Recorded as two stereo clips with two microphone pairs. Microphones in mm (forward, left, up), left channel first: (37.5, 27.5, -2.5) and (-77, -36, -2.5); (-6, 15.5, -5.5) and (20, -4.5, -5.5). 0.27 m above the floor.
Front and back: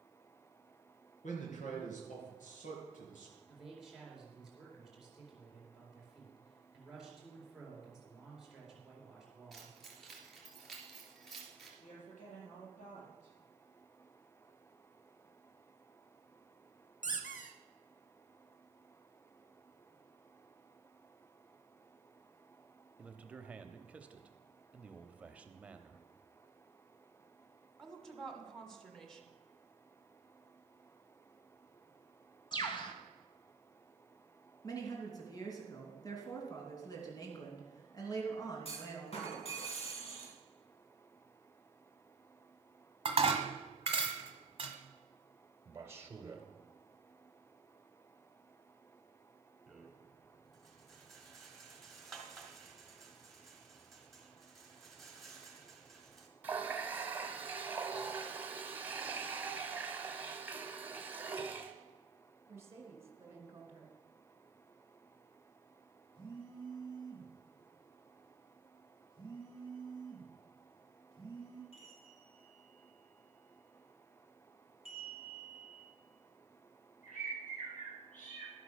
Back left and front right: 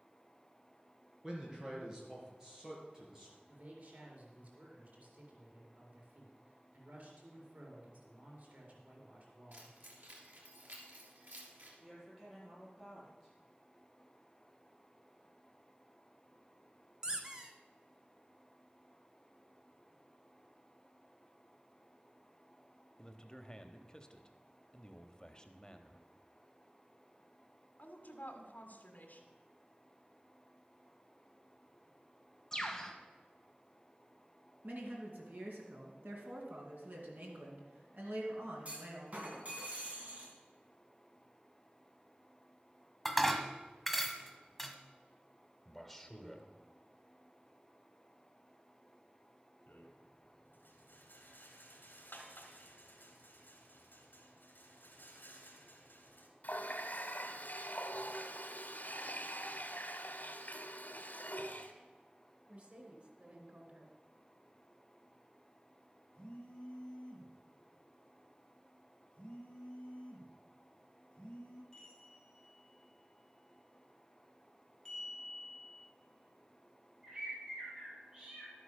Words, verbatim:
When the traders offered soap to the squaw, the vague shadows of these workers gesticulated above their feet and rushed to and fro against the long stretch of whitewashed wall. You're forgetting all about it. He lifted her hand and kissed it in the old-fashioned manner. I looked about in consternation. Many hundreds of years ago, their forefathers lived in England, and later on in Wales. Basura. Mercedes, the encounter.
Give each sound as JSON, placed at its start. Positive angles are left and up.
{"t": 1.2, "sound": "a man speaking", "azimuth_deg": 25, "distance_m": 3.5}
{"t": 3.5, "sound": "a man speaking", "azimuth_deg": -65, "distance_m": 4.5}
{"t": 9.5, "sound": "keys jangling", "azimuth_deg": -60, "distance_m": 3.0}
{"t": 11.8, "sound": "a woman speaking", "azimuth_deg": 35, "distance_m": 7.0}
{"t": 17.0, "sound": "a squeak", "azimuth_deg": 30, "distance_m": 0.9}
{"t": 23.0, "sound": "a man speaking", "azimuth_deg": 155, "distance_m": 0.9}
{"t": 27.8, "sound": "a woman speaking", "azimuth_deg": 115, "distance_m": 1.8}
{"t": 32.5, "sound": "a bird", "azimuth_deg": 65, "distance_m": 1.3}
{"t": 34.6, "sound": "a woman speaking", "azimuth_deg": -30, "distance_m": 3.0}
{"t": 38.6, "sound": "a clunk", "azimuth_deg": 0, "distance_m": 2.5}
{"t": 43.0, "sound": "dishes clattering", "azimuth_deg": -130, "distance_m": 1.3}
{"t": 45.6, "sound": "a man speaking", "azimuth_deg": -130, "distance_m": 1.4}
{"t": 49.7, "sound": "a rattle", "azimuth_deg": 120, "distance_m": 2.5}
{"t": 56.4, "sound": "a running tap", "azimuth_deg": 140, "distance_m": 1.3}
{"t": 62.5, "sound": "a woman speaking", "azimuth_deg": -85, "distance_m": 2.0}
{"t": 66.1, "sound": "a phone buzzing", "azimuth_deg": 70, "distance_m": 3.5}
{"t": 71.7, "sound": "a chime", "azimuth_deg": 70, "distance_m": 3.5}
{"t": 77.0, "sound": "a bird", "azimuth_deg": 25, "distance_m": 4.5}